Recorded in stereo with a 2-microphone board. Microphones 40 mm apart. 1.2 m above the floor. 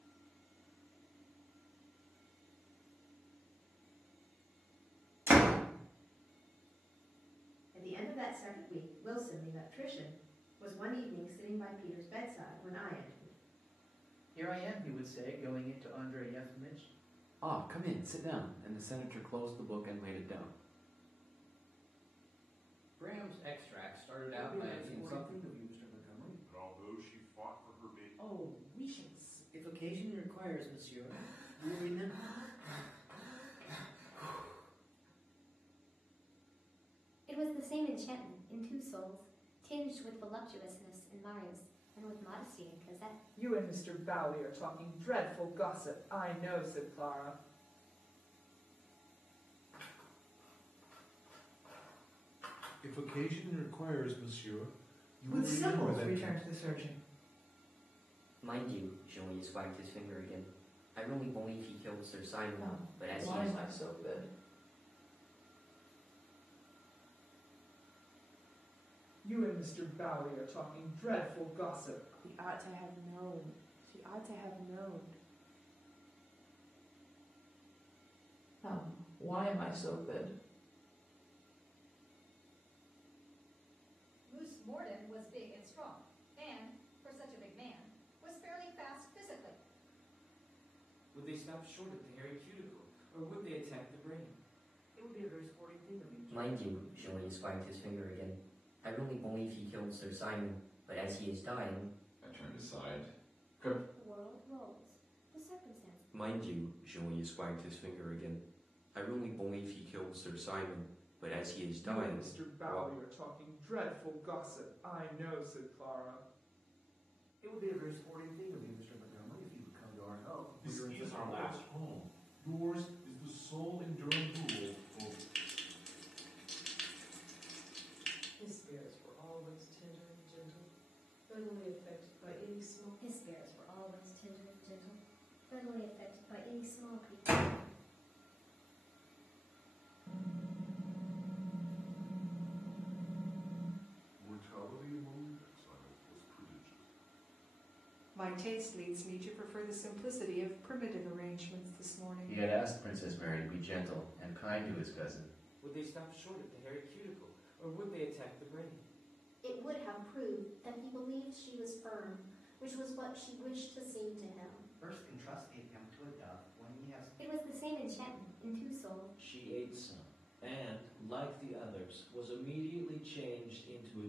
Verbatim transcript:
At the end of that second week, Wilson, the electrician, was one evening sitting by Peter's bedside when I entered. Here I am, he would say, going into Andrei Yefimych. Ah, come in, sit down. And the senator closed the book and laid it down. Graham's extract started out by asking something of you, Mister Montgomery. But although she fought for her baby... Oh, wishes. If occasion requires, monsieur, you will remember. It was the same enchantment in two souls, tinged with voluptuousness in Marius, and with modesty in Cosette. You and Mister Bowley are talking dreadful gossip, I know, said Clara. If occasion requires, monsieur, you will remember that... returned to the surgeon. Mind you, Julius wagged his finger again. I really believe he killed Sir Simon, oh, but as why am I so good? You and Mister Bowley are talking dreadful gossip. He ought to have known. She ought to have known. Oh, why am I so good? Moose Morden was big and strong, and, for such a big man, was fairly fast physically. Would they stop short at the hairy cuticle, or would they attack the brain? It would be a very sporting thing of each. Mind you, Julius wagged his finger again. I really believe he killed Sir Simon, but as he is dying... I turned aside. Good. The world rolls. The circumstance... Mind you, Julius wagged his finger again. I really believe he killed Sir Simon, but as he is dying... You and Mister Bowley well, are talking dreadful gossip. I know, said Clara. It would be a very sporting thing of you, Mister Montgomery, if you would come to our help. This is our last home. Yours is the sole enduring rule of... His spirits were always tender and gentle, readily affected by any small... His spirits were always tender and gentle, readily affected by any small creature. Mortality among the exiles was prodigious. My taste leads me to prefer the simplicity of primitive arrangements this morning. He had asked Princess Mary to be gentle and kind to his cousin. Would they stop short at the hairy cuticle? Or would they attack the brain? It would have proved that he believed she was firm, which was what she wished to seem to him. First entrust the attempt to a dove when he has... It was the same enchantment in two souls. She ate some, and, like the others, was immediately changed into a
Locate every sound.
5.3 s a door slam: 55° right (ahead or behind), 0.7 m
7.7 s a woman speaking: 30° right (ahead or behind), 1.2 m
14.3 s a man speaking: centre (ahead or behind), 1.2 m
17.4 s a man speaking: 60° right (ahead or behind), 0.5 m
23.0 s a man speaking: 70° right (ahead or behind), 0.6 m
24.3 s a man speaking: 60° right (ahead or behind), 0.8 m
26.5 s a man speaking: 40° right (ahead or behind), 1.5 m
28.2 s a woman speaking: 40° left (ahead or behind), 0.9 m
29.5 s a man speaking: 60° right (ahead or behind), 0.7 m
31.1 s breathing: 55° right (ahead or behind), 0.9 m
37.3 s a woman speaking: centre (ahead or behind), 0.8 m
43.4 s a woman speaking: 35° left (ahead or behind), 0.6 m
49.7 s scissors: 35° left (ahead or behind), 0.8 m
52.8 s a man speaking: 35° left (ahead or behind), 0.5 m
55.3 s a woman speaking: 55° right (ahead or behind), 1.0 m
58.4 s a man speaking: 35° right (ahead or behind), 0.8 m
62.6 s a woman speaking: 35° left (ahead or behind), 0.8 m
69.2 s a woman speaking: 25° left (ahead or behind), 0.9 m
72.2 s a woman speaking: 60° right (ahead or behind), 0.5 m
78.6 s a woman speaking: 50° left (ahead or behind), 0.5 m
84.3 s a woman speaking: 25° right (ahead or behind), 1.4 m
91.1 s a man speaking: 25° right (ahead or behind), 1.2 m
95.0 s a man speaking: 15° right (ahead or behind), 1.4 m
96.3 s a man speaking: 65° right (ahead or behind), 1.1 m
102.2 s a man speaking: 25° left (ahead or behind), 1.0 m
104.0 s a woman speaking: 5° right (ahead or behind), 0.9 m
106.1 s a man speaking: 10° right (ahead or behind), 0.6 m
111.8 s a woman speaking: 30° right (ahead or behind), 0.6 m
117.4 s a man speaking: 65° right (ahead or behind), 0.9 m
120.6 s a man speaking: 25° right (ahead or behind), 1.6 m
124.1 s frying: 10° left (ahead or behind), 0.5 m
128.4 s a woman speaking: 5° left (ahead or behind), 1.3 m
133.0 s a woman speaking: 50° left (ahead or behind), 0.8 m
137.2 s a door slam: 70° right (ahead or behind), 1.1 m
140.1 s typing on a keyboard: centre (ahead or behind), 0.6 m
144.2 s a man speaking: 20° right (ahead or behind), 1.5 m
148.2 s a woman speaking: 20° right (ahead or behind), 0.6 m
152.3 s a man speaking: 85° left, 0.5 m
155.6 s a man speaking: 35° left (ahead or behind), 0.6 m
159.4 s a woman speaking: centre (ahead or behind), 1.2 m
164.8 s a man speaking: 25° right (ahead or behind), 1.6 m
167.2 s a woman speaking: 75° right (ahead or behind), 0.8 m
169.2 s a man speaking: 25° left (ahead or behind), 1.1 m